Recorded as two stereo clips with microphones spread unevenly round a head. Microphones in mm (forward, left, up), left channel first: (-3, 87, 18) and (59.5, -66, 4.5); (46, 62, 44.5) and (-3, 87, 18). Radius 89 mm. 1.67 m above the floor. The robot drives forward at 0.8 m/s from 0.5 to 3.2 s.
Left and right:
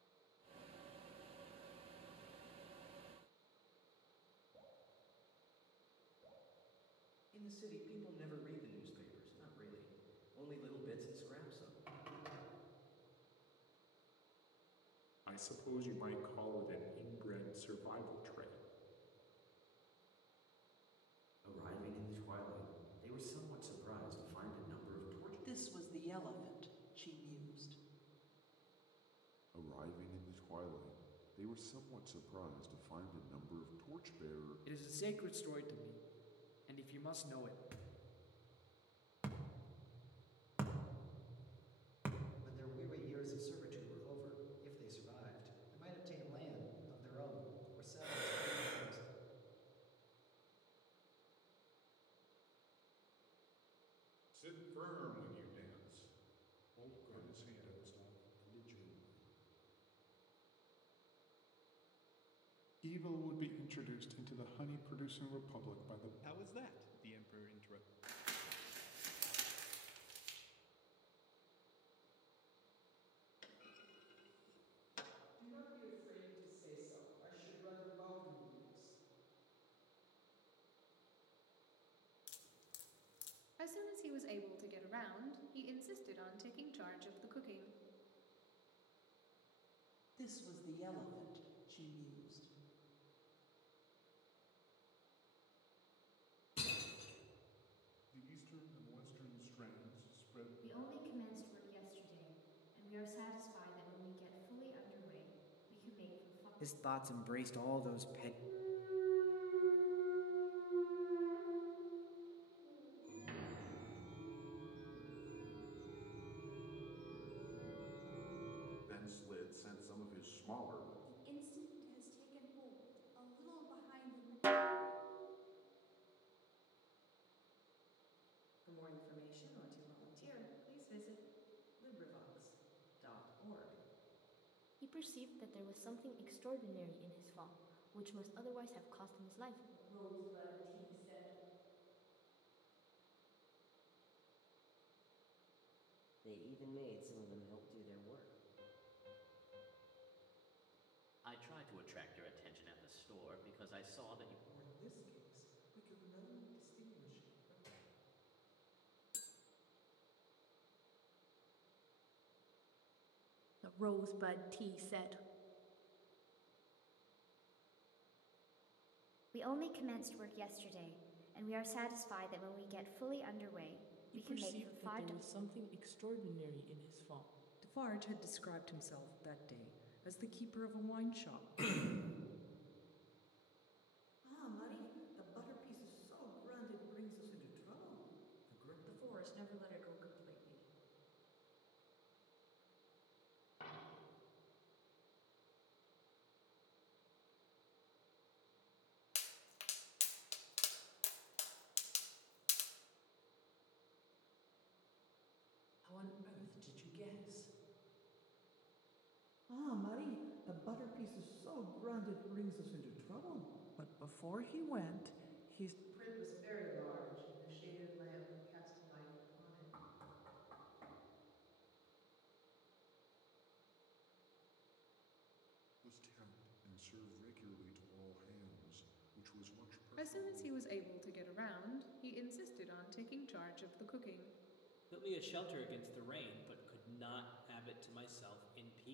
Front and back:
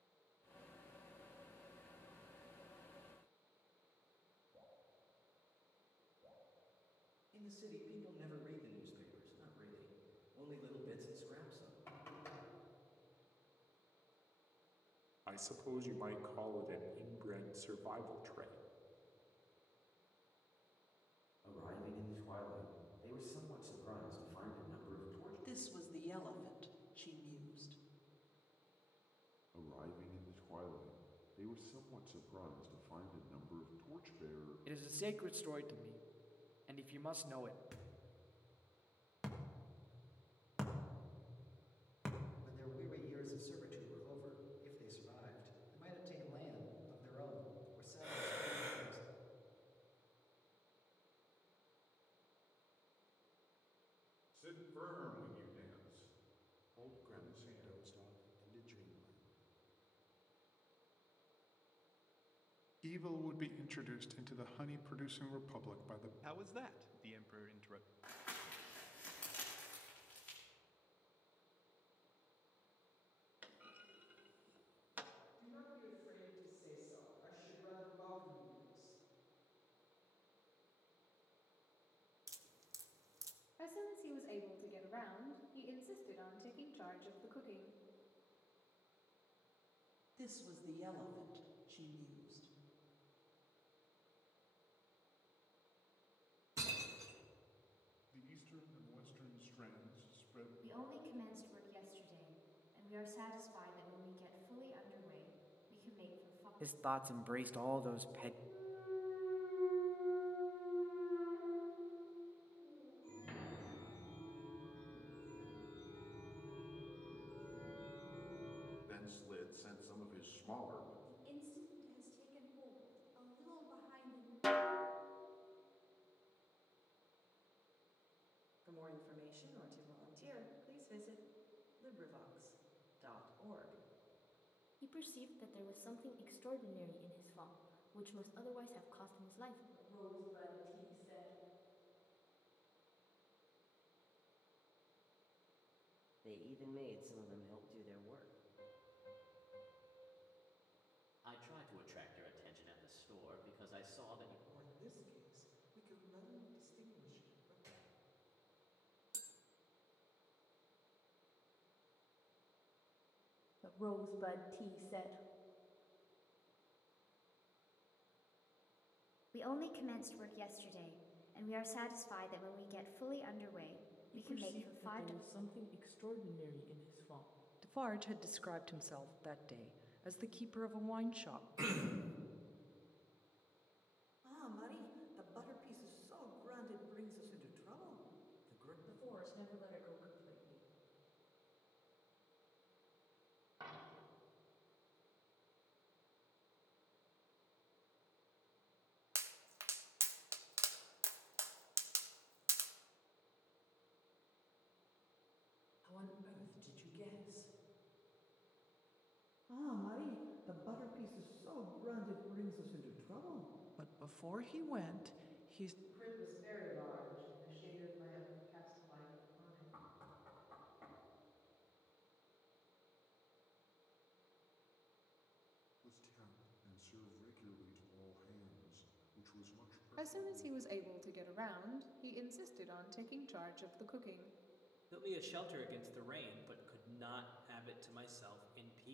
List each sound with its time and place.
4.5 s dripping: 140° right, 3.5 m
7.3 s a man speaking: 165° right, 3 m
11.9 s knocking: 15° left, 4 m
15.3 s a man speaking: 120° left, 1.2 m
21.4 s a man speaking: 80° right, 3.5 m
25.4 s a woman speaking: 30° left, 1.7 m
29.5 s a man speaking: 135° right, 0.5 m
34.7 s a man speaking: 95° left, 0.8 m
37.7 s a thud: 10° left, 1.0 m
42.4 s a man speaking: 25° left, 5.5 m
48.0 s breathing: 135° right, 4 m
54.3 s a man speaking: 115° right, 2.5 m
56.8 s a man speaking: 70° left, 2 m
62.8 s a man speaking: 55° left, 1.0 m
66.2 s a man speaking: 70° left, 0.6 m
68.0 s crumpling: 100° right, 1.9 m
73.4 s a clunk: 85° left, 1.0 m
75.4 s a woman speaking: 15° right, 3.5 m
82.3 s dripping: 120° left, 1.0 m
83.6 s a woman speaking: 100° right, 0.9 m
90.2 s a woman speaking: 175° right, 2.5 m
96.6 s breaking glass: 125° left, 2.0 m
98.1 s a man speaking: 40° left, 3 m
100.6 s a woman speaking: 115° left, 3.5 m
106.6 s a man speaking: 85° left, 0.7 m
108.4 s a clunk: 80° right, 1.7 m
113.0 s a chime: 10° right, 3.5 m
118.9 s a man speaking: 35° left, 1.2 m
121.0 s a woman speaking: 135° right, 1.9 m
124.4 s a snare drum: 5° left, 0.6 m
128.7 s a woman speaking: 110° left, 1.9 m
134.8 s a woman speaking: 15° left, 1.0 m
139.7 s a woman speaking: 25° right, 5 m
146.2 s a man speaking: 65° left, 0.7 m
148.6 s a piano: 45° right, 2 m
151.2 s a man speaking: 150° right, 1.2 m
154.5 s a woman speaking: 155° left, 2.5 m
157.6 s a gunshot: 175° right, 2 m
159.1 s tapping: 160° left, 0.9 m
163.6 s a woman speaking: 80° right, 0.6 m
169.3 s a woman speaking: 10° left, 0.8 m
174.1 s a woman speaking: 25° right, 0.7 m
177.6 s a woman speaking: 85° left, 0.7 m
181.6 s throat clearing: 150° left, 1.8 m
184.2 s a woman speaking: 105° left, 2.5 m
188.8 s a woman speaking: 80° right, 1.9 m
193.6 s a dropped coin: 155° left, 2.5 m
199.2 s a pop: 105° left, 0.6 m
205.8 s a woman speaking: 25° left, 3 m
209.5 s a woman speaking: 135° right, 0.9 m
213.8 s a woman speaking: 50° left, 0.6 m
215.8 s a woman speaking: 105° right, 4.5 m
219.7 s knocking: 135° right, 3.5 m
225.8 s a man speaking: 30° right, 1.2 m
230.0 s a woman speaking: 150° left, 0.7 m
234.9 s a man speaking: 175° left, 0.9 m